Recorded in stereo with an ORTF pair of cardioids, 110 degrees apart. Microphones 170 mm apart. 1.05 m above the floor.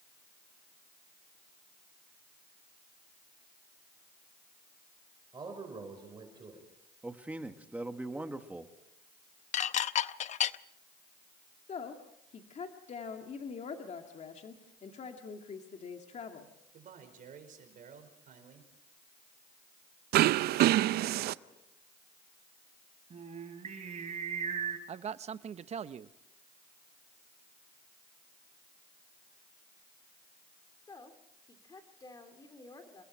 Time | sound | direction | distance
5.3 | a man speaking | 25° right | 4.5 m
7.0 | a man speaking | 10° right | 1.6 m
9.5 | dishes clattering | 45° left | 0.7 m
11.7 | a woman speaking | 40° left | 2 m
16.7 | a man speaking | 50° right | 4.5 m
20.1 | throat clearing | 70° right | 0.5 m
23.1 | singing | 40° right | 4 m
24.9 | a man speaking | 40° right | 0.8 m
30.9 | a woman speaking | 25° left | 3 m